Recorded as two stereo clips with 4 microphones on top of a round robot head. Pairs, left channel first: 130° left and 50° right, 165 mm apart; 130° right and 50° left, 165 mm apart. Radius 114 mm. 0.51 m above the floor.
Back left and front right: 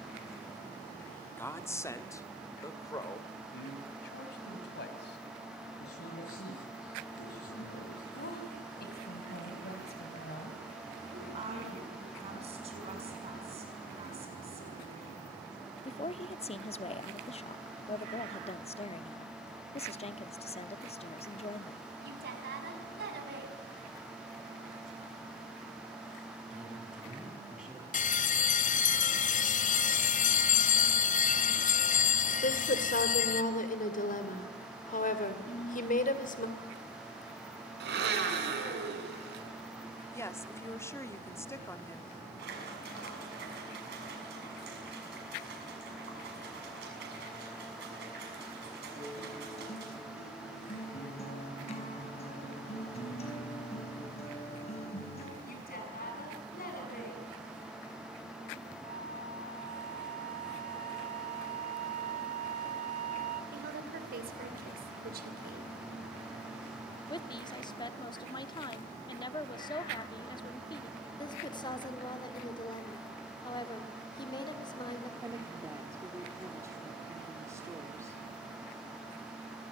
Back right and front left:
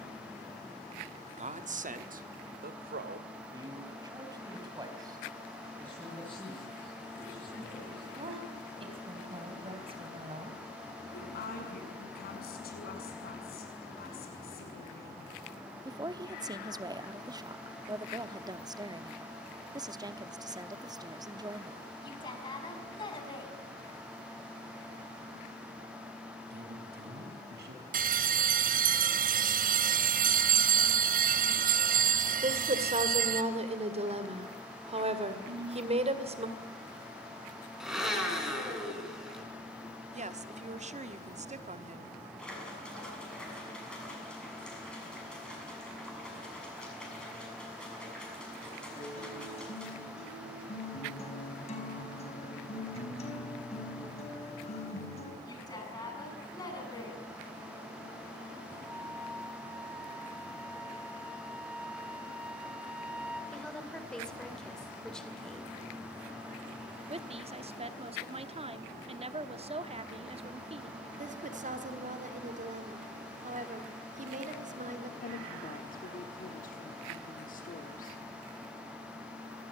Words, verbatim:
God sent the crow in his place. Before he had seen his way out of the shop, where the girl had done staring at him, Missus Jenkins descended the stairs and joined them. This put Sergeant rather in a dilemma. However, he made up his mind. Yes, if you are sure you can stick on him. With these I spent most of my time, and never was so happy as when feeding. This put Sergeant rather in a dilemma. However, he made up his mind upon a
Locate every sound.
1.4 s a man speaking: 60° left, 1.2 m; by 3.3 s 65° left, 2 m
3.5 s a man speaking: 120° left, 3.5 m
5.8 s a man speaking: 150° left, 8 m
8.1 s a woman speaking: 110° left, 3.5 m
11.1 s a woman speaking: 105° right, 6.5 m
15.8 s a woman speaking: 105° left, 0.8 m
22.0 s a woman speaking: 65° right, 5.5 m
26.5 s a man speaking: 35° left, 6 m
27.9 s a bell: 90° left, 1.2 m
32.4 s a woman speaking: 100° left, 2.5 m
35.5 s a ringtone: 75° left, 7 m
37.8 s a blender: 35° right, 4.5 m
40.1 s a woman speaking: 60° left, 1.2 m
42.4 s a splash: 45° right, 6.5 m
49.0 s a guitar: straight behind, 5 m
55.5 s a woman speaking: 165° left, 7 m
58.8 s a flute: 30° right, 2 m
63.5 s a woman speaking: 45° right, 2.5 m
67.1 s a woman speaking: 80° left, 1.1 m
71.2 s a woman speaking: 75° left, 2.0 m
75.2 s a woman speaking: 120° right, 1.4 m